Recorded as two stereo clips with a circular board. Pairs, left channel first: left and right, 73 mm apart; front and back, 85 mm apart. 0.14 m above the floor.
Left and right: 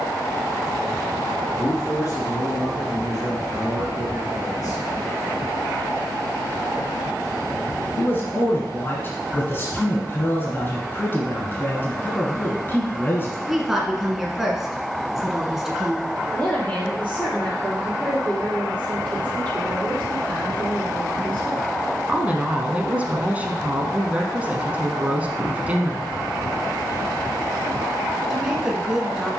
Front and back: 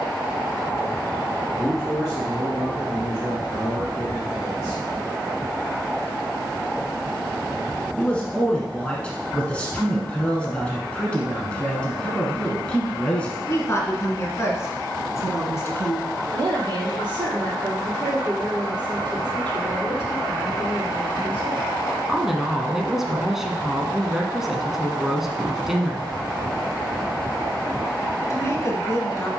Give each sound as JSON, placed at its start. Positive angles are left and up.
{"t": 1.6, "sound": "a man speaking", "azimuth_deg": 80, "distance_m": 2.0}
{"t": 8.0, "sound": "a man speaking", "azimuth_deg": 65, "distance_m": 1.5}
{"t": 13.5, "sound": "a woman speaking", "azimuth_deg": -10, "distance_m": 1.7}
{"t": 16.3, "sound": "a woman speaking", "azimuth_deg": 155, "distance_m": 4.0}
{"t": 22.1, "sound": "a woman speaking", "azimuth_deg": -105, "distance_m": 1.0}
{"t": 28.3, "sound": "a woman speaking", "azimuth_deg": -15, "distance_m": 1.9}